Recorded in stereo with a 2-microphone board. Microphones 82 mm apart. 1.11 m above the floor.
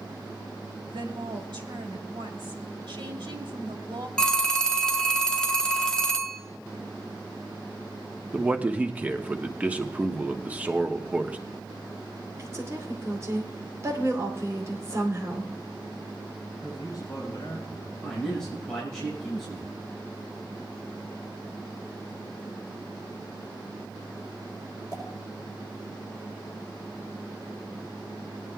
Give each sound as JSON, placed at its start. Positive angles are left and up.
{"t": 0.9, "sound": "a woman speaking", "side_deg": -80, "distance_m": 2.5}
{"t": 4.2, "sound": "a phone ringing", "side_deg": 10, "distance_m": 1.0}
{"t": 8.3, "sound": "a man speaking", "side_deg": -20, "distance_m": 1.1}
{"t": 12.4, "sound": "a woman speaking", "side_deg": -35, "distance_m": 3.5}
{"t": 16.6, "sound": "a man speaking", "side_deg": 45, "distance_m": 6.5}
{"t": 18.0, "sound": "a man speaking", "side_deg": 5, "distance_m": 5.5}
{"t": 24.9, "sound": "a pop", "side_deg": 40, "distance_m": 7.0}